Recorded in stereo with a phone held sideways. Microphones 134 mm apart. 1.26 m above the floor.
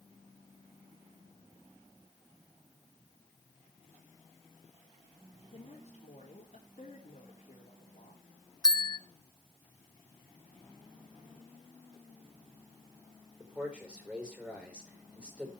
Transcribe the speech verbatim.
The next morning, a third note appeared on the clock. The portress raised her eyes and stood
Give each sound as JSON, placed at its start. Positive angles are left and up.
{"t": 5.5, "sound": "a woman speaking", "side_deg": 55, "distance_m": 3.0}
{"t": 8.6, "sound": "a bell", "side_deg": 25, "distance_m": 0.9}
{"t": 13.4, "sound": "a man speaking", "side_deg": -5, "distance_m": 5.0}